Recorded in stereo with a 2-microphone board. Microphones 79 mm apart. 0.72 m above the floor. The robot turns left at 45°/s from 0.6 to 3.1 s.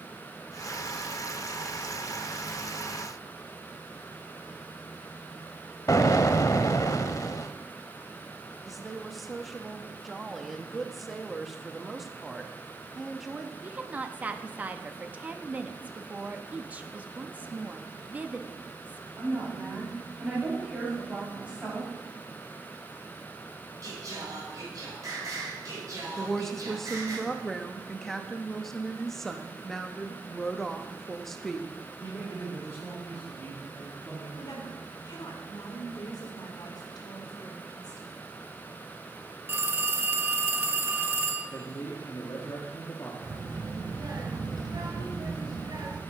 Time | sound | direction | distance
5.9 | an explosion | 45° left (ahead or behind) | 0.6 m
8.7 | a woman speaking | centre (ahead or behind) | 0.8 m
13.6 | a woman speaking | 20° right (ahead or behind) | 0.7 m
19.2 | a woman speaking | 15° right (ahead or behind) | 5.5 m
23.8 | singing | 45° right (ahead or behind) | 4 m
26.2 | a woman speaking | 5° left (ahead or behind) | 0.8 m
32.0 | a man speaking | 10° left (ahead or behind) | 3.5 m
34.4 | a woman speaking | 55° left (ahead or behind) | 2.5 m
39.5 | a phone ringing | 30° right (ahead or behind) | 1.3 m
41.5 | a man speaking | 40° left (ahead or behind) | 1.4 m
43.2 | a child speaking | 55° right (ahead or behind) | 2.5 m